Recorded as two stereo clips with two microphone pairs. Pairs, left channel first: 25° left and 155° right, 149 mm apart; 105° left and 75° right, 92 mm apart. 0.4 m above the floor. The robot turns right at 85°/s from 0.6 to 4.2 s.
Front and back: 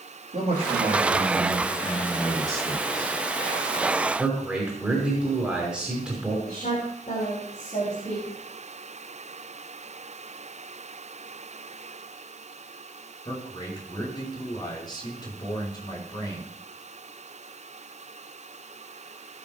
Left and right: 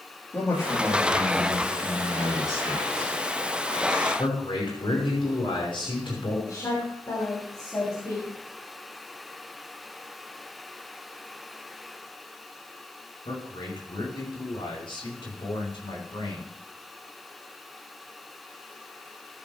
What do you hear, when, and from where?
0.3 s a man speaking: 160° left, 6 m; by 3.1 s 15° left, 6 m
4.2 s a man speaking: 120° left, 5 m
6.5 s a woman speaking: 60° left, 5 m
13.2 s a man speaking: 85° left, 4.5 m